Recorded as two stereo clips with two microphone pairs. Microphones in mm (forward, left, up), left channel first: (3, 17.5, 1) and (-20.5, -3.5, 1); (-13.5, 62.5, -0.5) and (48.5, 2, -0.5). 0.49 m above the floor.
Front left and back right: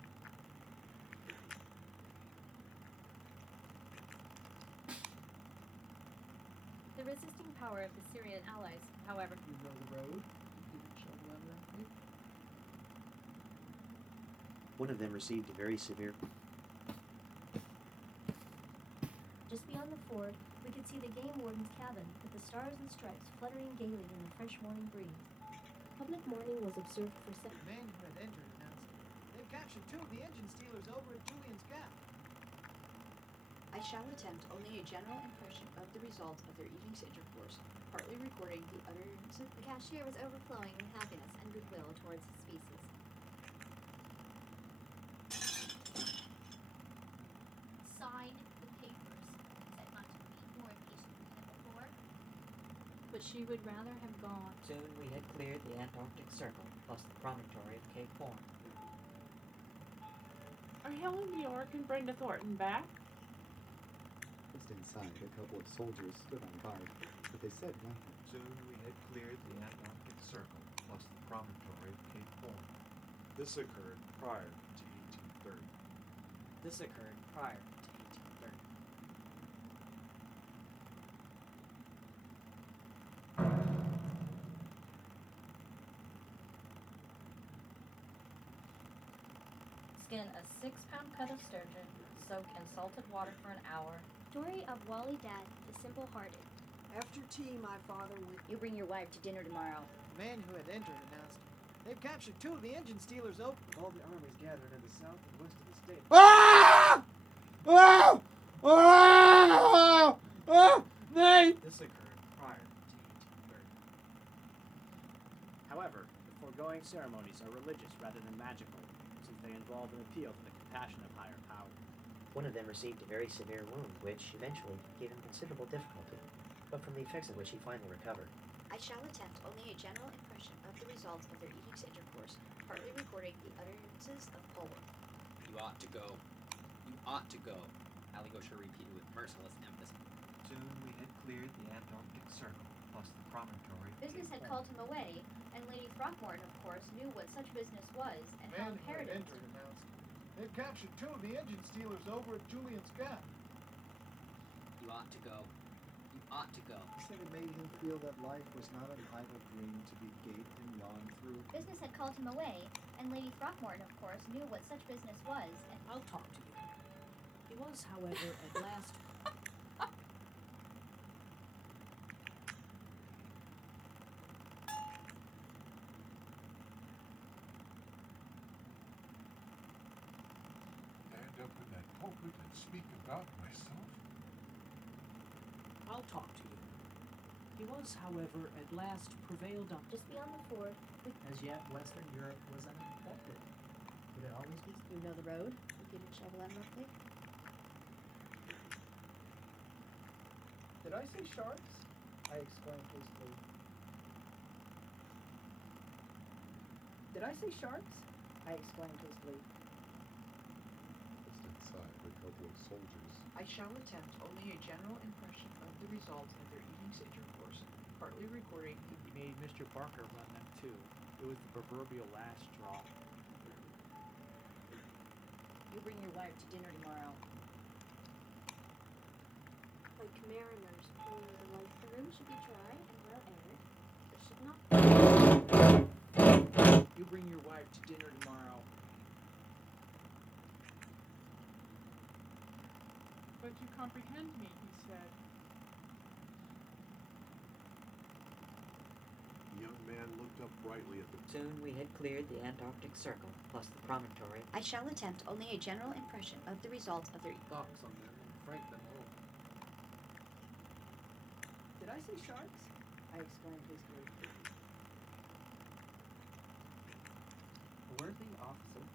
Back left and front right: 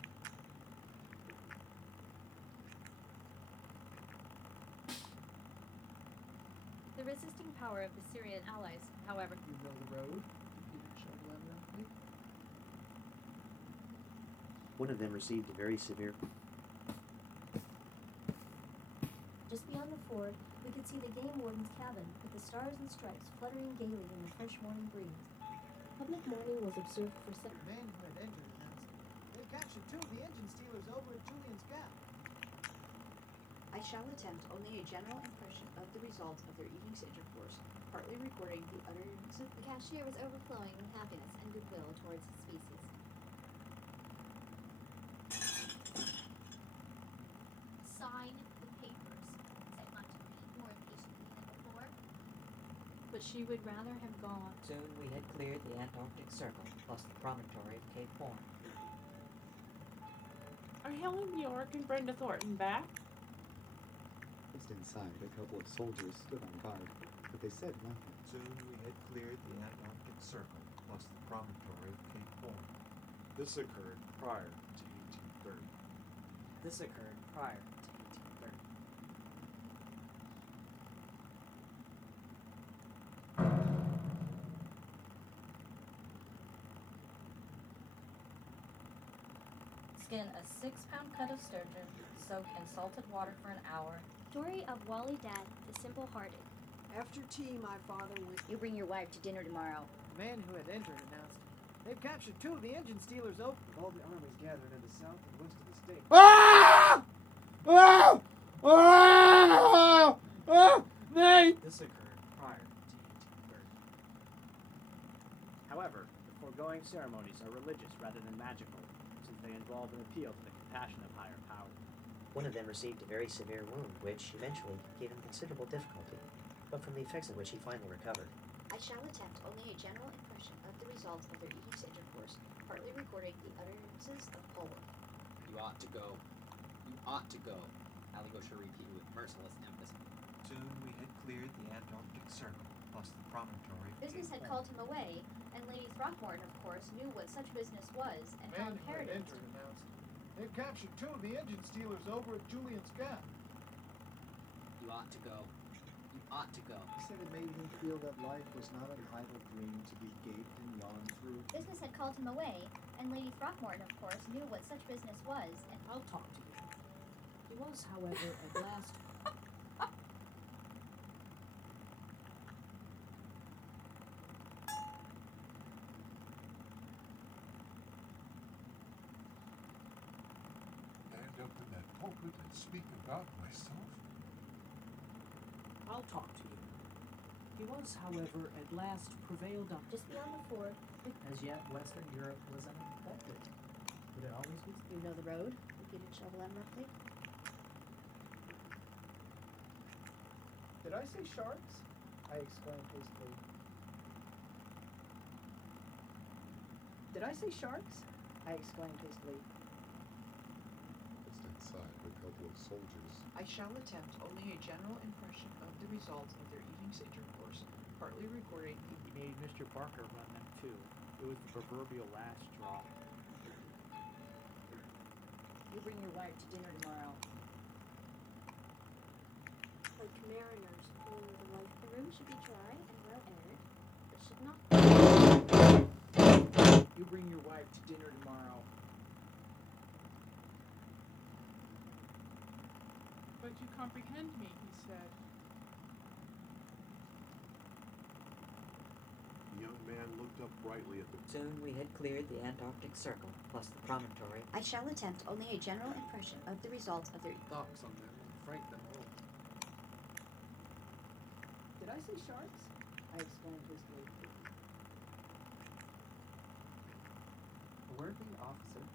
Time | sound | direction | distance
4.9 | a snare drum | 130° right | 1.8 m
7.0 | a woman speaking | 150° right | 1.1 m
9.4 | a woman speaking | 70° left | 1.7 m
14.8 | a man speaking | 170° left | 0.9 m
16.2 | footsteps | 70° left | 1.2 m
19.5 | a woman speaking | 95° left | 1.3 m
26.0 | a woman speaking | 95° left | 1.0 m
27.6 | a man speaking | 105° left | 1.2 m
33.7 | a woman speaking | 135° left | 1.1 m
39.6 | a woman speaking | 25° right | 1.5 m
45.3 | a rattle | 105° left | 0.7 m
47.8 | a woman speaking | straight behind | 1.7 m
53.1 | a woman speaking | 155° right | 1.7 m
54.6 | a man speaking | 90° right | 1.6 m
60.8 | a woman speaking | 140° right | 1.1 m
64.5 | a man speaking | 65° left | 1.3 m
68.3 | a man speaking | 5° left | 2.5 m
73.4 | a man speaking | 20° left | 1.5 m
76.6 | a man speaking | straight ahead | 1.6 m
83.4 | a door slam | 65° left | 2.5 m
90.0 | a woman speaking | 20° left | 2.5 m
94.3 | a woman speaking | 55° left | 1.0 m
96.9 | a woman speaking | 125° right | 1.2 m
98.5 | a woman speaking | 65° left | 1.0 m
100.1 | a man speaking | 100° left | 0.7 m
103.7 | a man speaking | 95° right | 1.6 m
106.1 | a scream | 105° right | 0.8 m
111.6 | a man speaking | 20° left | 2.5 m
115.7 | a man speaking | 150° left | 0.7 m
122.3 | a man speaking | 130° right | 1.9 m
128.7 | a woman speaking | 40° right | 1.5 m
135.5 | a man speaking | 55° right | 1.1 m
140.4 | a man speaking | 135° right | 2 m
144.0 | a woman speaking | 15° left | 2 m
148.4 | a man speaking | 115° right | 1.9 m
154.8 | a man speaking | 15° left | 2.5 m
157.0 | a man speaking | 160° right | 1.1 m
161.5 | a woman speaking | 110° right | 2.0 m
165.9 | a man speaking | 50° right | 1.0 m
168.1 | laughter | 155° left | 1.0 m
174.7 | a bell | 85° left | 0.6 m
181.1 | a man speaking | 10° left | 2.5 m
185.9 | a man speaking | 10° right | 1.2 m
189.9 | a woman speaking | 20° left | 2.5 m
191.2 | a man speaking | 75° left | 1.8 m
194.9 | a woman speaking | 30° left | 1.4 m
200.8 | a man speaking | 65° left | 1.9 m
207.1 | a man speaking | 60° left | 1.2 m
211.2 | a man speaking | 55° left | 2 m
213.3 | a woman speaking | 25° left | 2 m
219.1 | a man speaking | 95° right | 0.8 m
225.7 | a woman speaking | 75° right | 1.4 m
230.0 | a woman speaking | 100° right | 1.8 m
231.8 | a woman speaking | 65° left | 1.5 m
234.7 | a drill | 40° left | 0.5 m
236.9 | a woman speaking | 25° right | 1.3 m
243.4 | a woman speaking | 135° right | 1.5 m
249.5 | a man speaking | 20° left | 1.2 m
251.3 | a man speaking | 175° right | 1.2 m
254.5 | a woman speaking | 85° right | 1.0 m
257.5 | a man speaking | 140° right | 1.6 m
261.8 | a man speaking | 30° right | 1.3 m
267.9 | a man speaking | 10° left | 2.5 m